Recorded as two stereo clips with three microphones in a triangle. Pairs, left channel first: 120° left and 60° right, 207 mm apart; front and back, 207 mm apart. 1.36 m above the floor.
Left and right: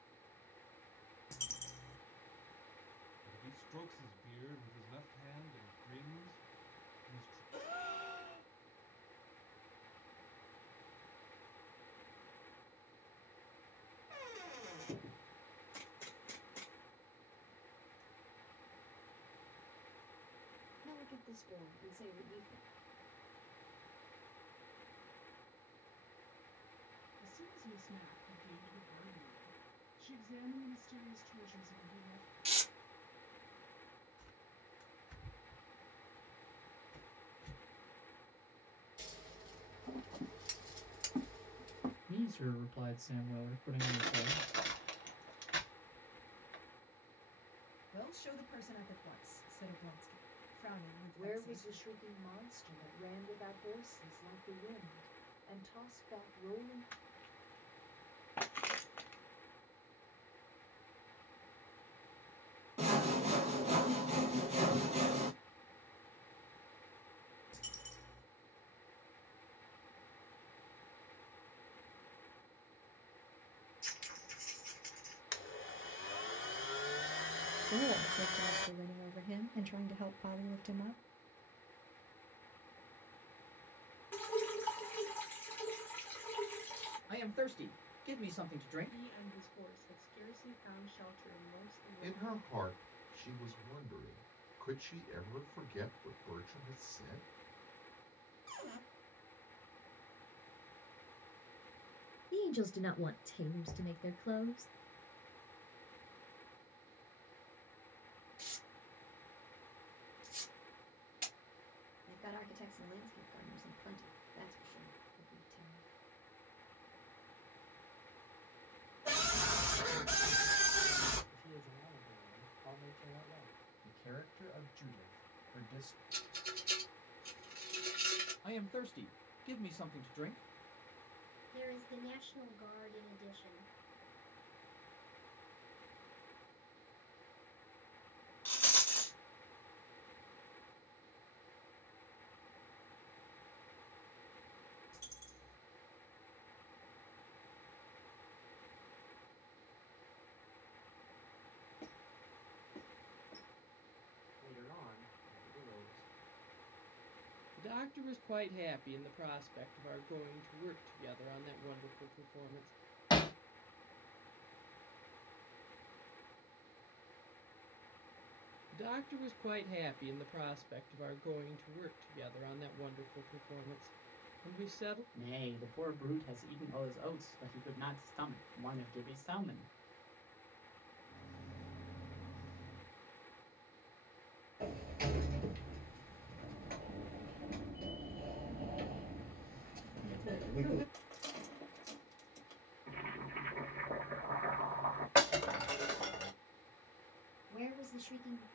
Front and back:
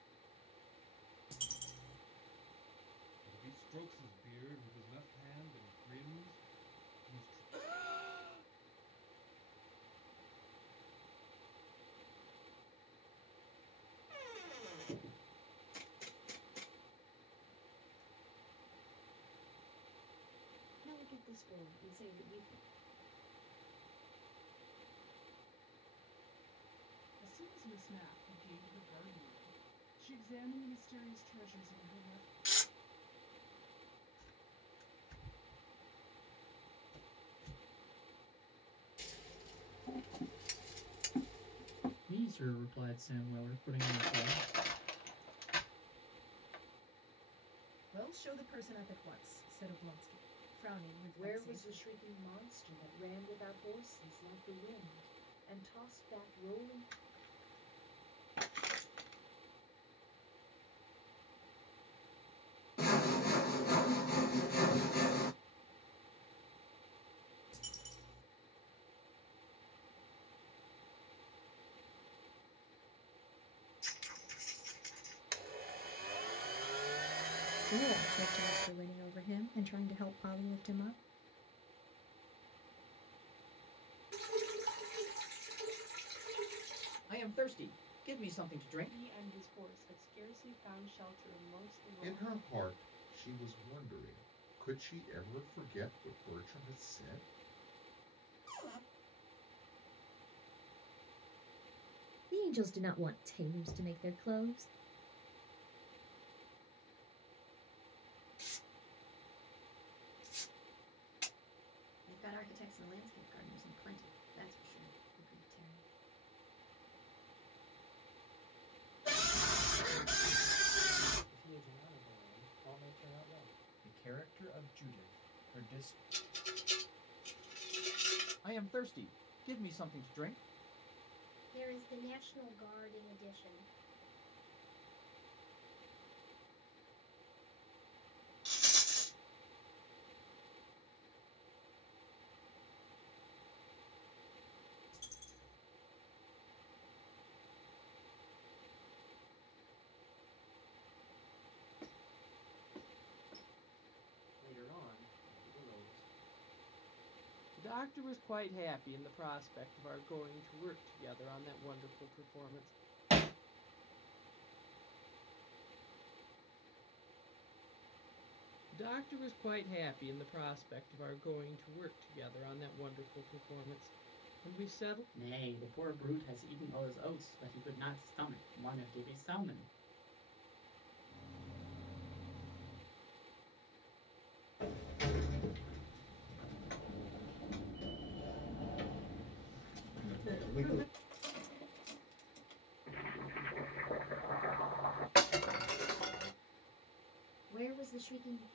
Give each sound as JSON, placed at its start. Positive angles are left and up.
{"t": 1.3, "sound": "a dropped coin", "azimuth_deg": -175, "distance_m": 0.6}
{"t": 3.2, "sound": "a man speaking", "azimuth_deg": -150, "distance_m": 1.0}
{"t": 7.5, "sound": "a gasp", "azimuth_deg": 160, "distance_m": 0.6}
{"t": 14.1, "sound": "a squeak", "azimuth_deg": -130, "distance_m": 0.8}
{"t": 15.7, "sound": "a gunshot", "azimuth_deg": 40, "distance_m": 1.2}
{"t": 20.8, "sound": "a woman speaking", "azimuth_deg": -140, "distance_m": 0.8}
{"t": 27.2, "sound": "a woman speaking", "azimuth_deg": -40, "distance_m": 1.7}
{"t": 32.5, "sound": "tearing paper", "azimuth_deg": 0, "distance_m": 0.6}
{"t": 34.2, "sound": "tearing paper", "azimuth_deg": 25, "distance_m": 1.9}
{"t": 39.0, "sound": "scissors", "azimuth_deg": -5, "distance_m": 1.2}
{"t": 42.1, "sound": "a man speaking", "azimuth_deg": -5, "distance_m": 1.5}
{"t": 43.8, "sound": "crushing", "azimuth_deg": -40, "distance_m": 0.8}
{"t": 47.9, "sound": "a woman speaking", "azimuth_deg": 155, "distance_m": 0.8}
{"t": 51.1, "sound": "a woman speaking", "azimuth_deg": 10, "distance_m": 1.4}
{"t": 56.9, "sound": "crushing", "azimuth_deg": -160, "distance_m": 0.5}
{"t": 62.8, "sound": "sawing", "azimuth_deg": -15, "distance_m": 0.6}
{"t": 67.5, "sound": "a dropped coin", "azimuth_deg": -20, "distance_m": 1.8}
{"t": 73.8, "sound": "scissors", "azimuth_deg": -20, "distance_m": 1.3}
{"t": 75.3, "sound": "a blender", "azimuth_deg": 135, "distance_m": 0.5}
{"t": 77.7, "sound": "a woman speaking", "azimuth_deg": -15, "distance_m": 0.6}
{"t": 84.1, "sound": "dripping", "azimuth_deg": -160, "distance_m": 0.7}
{"t": 87.1, "sound": "a man speaking", "azimuth_deg": -40, "distance_m": 1.1}
{"t": 88.9, "sound": "a woman speaking", "azimuth_deg": 120, "distance_m": 1.0}
{"t": 92.0, "sound": "a man speaking", "azimuth_deg": 20, "distance_m": 1.6}
{"t": 98.5, "sound": "a cupboard door", "azimuth_deg": -70, "distance_m": 0.8}
{"t": 102.3, "sound": "a woman speaking", "azimuth_deg": 140, "distance_m": 0.6}
{"t": 103.7, "sound": "knocking", "azimuth_deg": -5, "distance_m": 0.7}
{"t": 108.4, "sound": "tearing paper", "azimuth_deg": -20, "distance_m": 1.3}
{"t": 112.1, "sound": "a woman speaking", "azimuth_deg": 5, "distance_m": 1.3}
{"t": 119.0, "sound": "a scream", "azimuth_deg": 20, "distance_m": 1.3}
{"t": 121.3, "sound": "a man speaking", "azimuth_deg": 15, "distance_m": 1.3}
{"t": 123.8, "sound": "a man speaking", "azimuth_deg": 50, "distance_m": 1.1}
{"t": 126.1, "sound": "a rattle", "azimuth_deg": -40, "distance_m": 0.9}
{"t": 128.4, "sound": "a man speaking", "azimuth_deg": 65, "distance_m": 0.5}
{"t": 131.5, "sound": "a woman speaking", "azimuth_deg": -45, "distance_m": 1.4}
{"t": 138.4, "sound": "a rattle", "azimuth_deg": -160, "distance_m": 0.7}
{"t": 144.9, "sound": "a dropped coin", "azimuth_deg": -30, "distance_m": 1.4}
{"t": 151.8, "sound": "a squeak", "azimuth_deg": 80, "distance_m": 1.0}
{"t": 154.4, "sound": "a man speaking", "azimuth_deg": 20, "distance_m": 1.3}
{"t": 157.6, "sound": "a woman speaking", "azimuth_deg": -70, "distance_m": 0.5}
{"t": 163.1, "sound": "hammering", "azimuth_deg": 170, "distance_m": 0.5}
{"t": 168.7, "sound": "a woman speaking", "azimuth_deg": -30, "distance_m": 0.5}
{"t": 175.1, "sound": "a man speaking", "azimuth_deg": 15, "distance_m": 1.3}
{"t": 181.1, "sound": "a microwave", "azimuth_deg": 60, "distance_m": 0.7}
{"t": 184.6, "sound": "a sliding door", "azimuth_deg": -20, "distance_m": 0.6}
{"t": 190.9, "sound": "a rattle", "azimuth_deg": 10, "distance_m": 1.3}
{"t": 192.9, "sound": "boiling", "azimuth_deg": -30, "distance_m": 1.4}
{"t": 195.2, "sound": "breaking glass", "azimuth_deg": 10, "distance_m": 2.0}
{"t": 197.5, "sound": "a woman speaking", "azimuth_deg": -10, "distance_m": 1.6}